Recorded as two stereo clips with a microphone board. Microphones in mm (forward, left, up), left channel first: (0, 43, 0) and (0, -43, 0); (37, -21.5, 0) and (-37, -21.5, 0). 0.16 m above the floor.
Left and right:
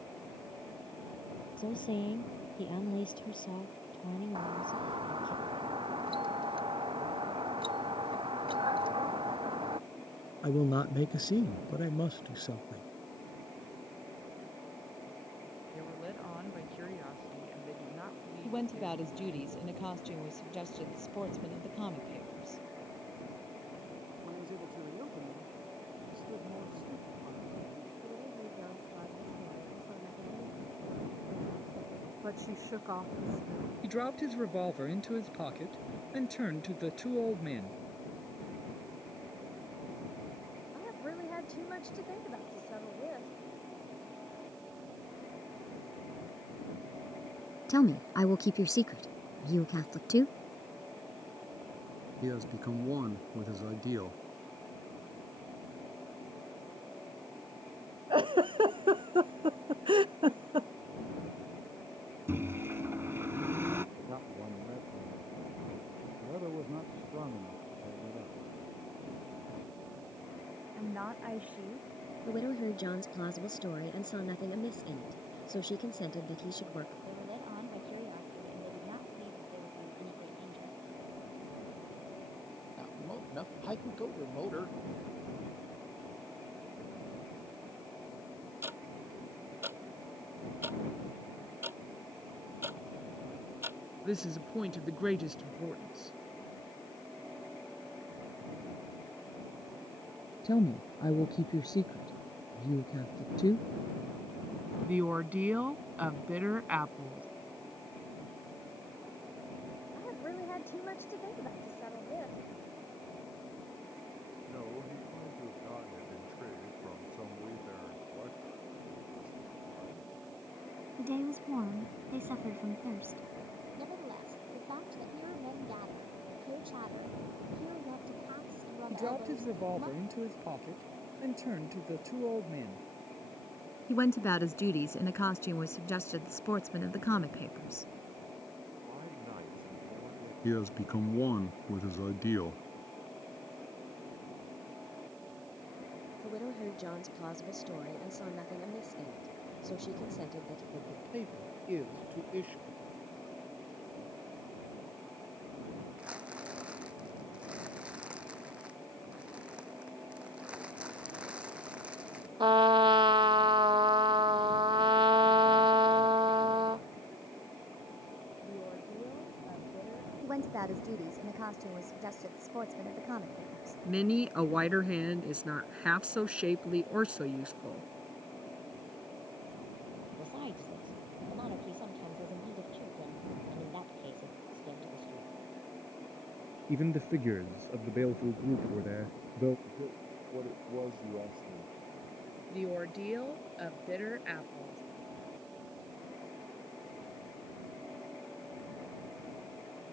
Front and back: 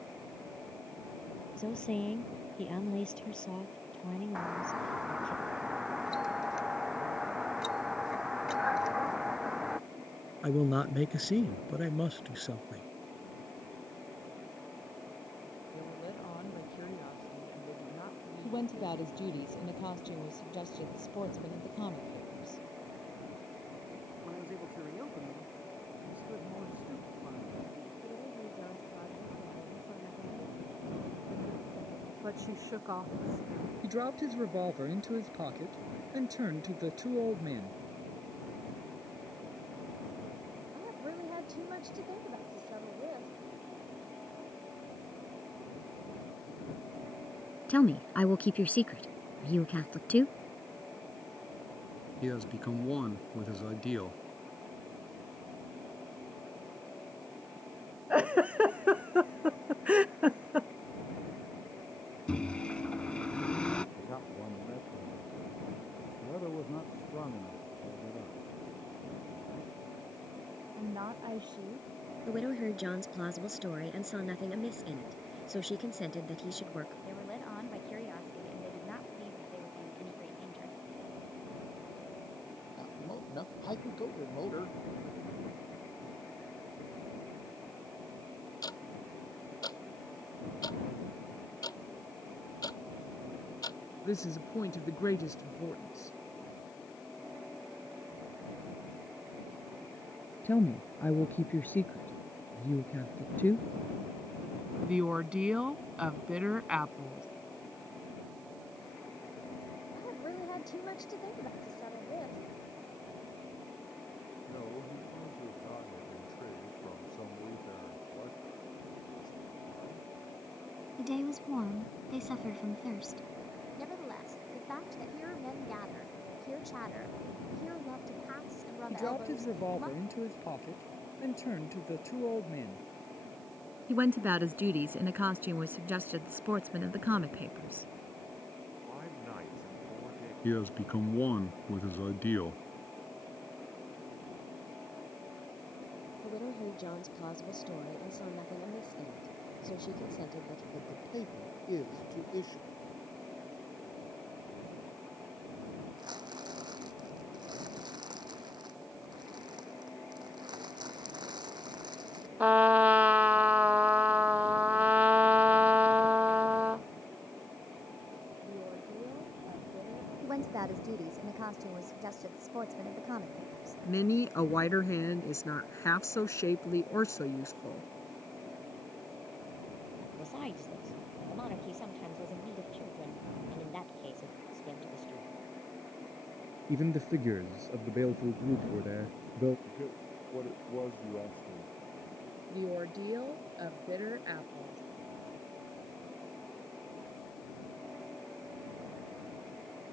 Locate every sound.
1.6 s a woman speaking: 75° left
4.3 s a doorbell: 100° right
10.4 s a man speaking: 90° left
15.7 s a woman speaking: 5° right
18.4 s a woman speaking: 5° left
24.2 s a man speaking: 110° right
28.0 s a woman speaking: 40° right
32.2 s a woman speaking: 140° right
33.8 s a man speaking: 175° left
40.7 s a woman speaking: 170° left
47.7 s a woman speaking: 60° left
52.2 s a man speaking: 75° right
58.1 s a giggle: 105° right
62.3 s a microwave: 65° right
64.0 s a man speaking: 55° right
70.8 s a woman speaking: 165° right
72.3 s a woman speaking: 95° left
77.0 s a woman speaking: 85° right
82.8 s a man speaking: 10° left
88.6 s ticking: 30° right
94.0 s a woman speaking: 10° right
100.4 s a woman speaking: 60° left
104.8 s a woman speaking: 125° right
110.0 s a woman speaking: 25° left
114.5 s a man speaking: 15° right
121.0 s a woman speaking: 100° right
123.8 s a woman speaking: 90° right
128.9 s a man speaking: 45° right
133.9 s a woman speaking: 130° left
138.9 s a man speaking: 100° right
140.4 s a man speaking: 50° left
146.2 s a woman speaking: 5° left
150.7 s a man speaking: 20° right
156.0 s crumpling: 165° right
162.4 s a trumpet: 110° right
168.4 s a woman speaking: 145° left
170.2 s a woman speaking: 145° right
173.8 s a woman speaking: 20° right
180.2 s a woman speaking: 80° right
186.7 s a man speaking: 150° right
189.7 s a man speaking: 65° right
192.5 s a woman speaking: 175° right